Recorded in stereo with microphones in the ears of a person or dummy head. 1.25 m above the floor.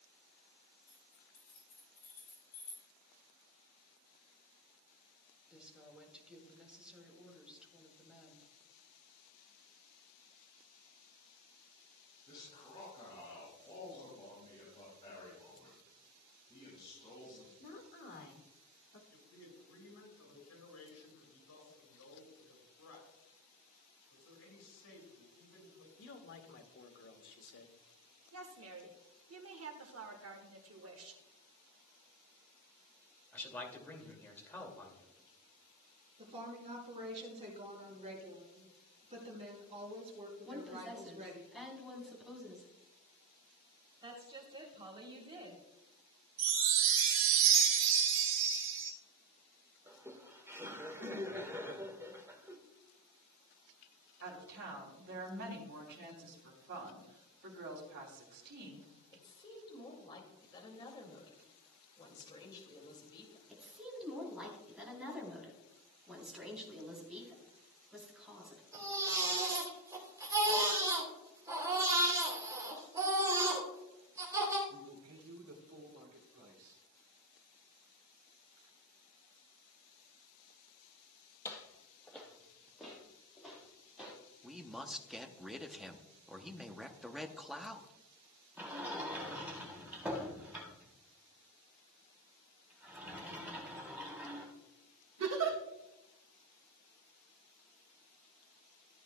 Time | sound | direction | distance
0.9 | keys jangling | 45° left (ahead or behind) | 5.5 m
5.5 | a woman speaking | 5° right (ahead or behind) | 2.5 m
12.3 | a man speaking | 25° left (ahead or behind) | 6 m
17.6 | a woman speaking | 60° left (ahead or behind) | 1.8 m
19.1 | a man speaking | 85° left | 6 m
26.0 | a man speaking | 60° left (ahead or behind) | 1.4 m
28.3 | a woman speaking | 70° right (ahead or behind) | 1.2 m
33.3 | a man speaking | 10° left (ahead or behind) | 2.5 m
36.2 | a woman speaking | 35° right (ahead or behind) | 4 m
40.4 | a woman speaking | 5° right (ahead or behind) | 3.5 m
44.0 | a woman speaking | 25° right (ahead or behind) | 1.9 m
46.4 | a chime | 45° right (ahead or behind) | 0.8 m
49.9 | laughter | 15° right (ahead or behind) | 1.5 m
54.2 | a woman speaking | 60° right (ahead or behind) | 3 m
59.1 | a woman speaking | 25° left (ahead or behind) | 2.5 m
63.5 | a woman speaking | 5° right (ahead or behind) | 3.5 m
68.7 | a baby crying | 20° right (ahead or behind) | 3 m
74.7 | a man speaking | 80° right | 2.5 m
81.5 | footsteps | 15° left (ahead or behind) | 2.5 m
84.4 | a man speaking | 5° right (ahead or behind) | 0.7 m
88.6 | a sliding door | 10° right (ahead or behind) | 2.5 m
95.2 | a giggle | 65° right (ahead or behind) | 1.4 m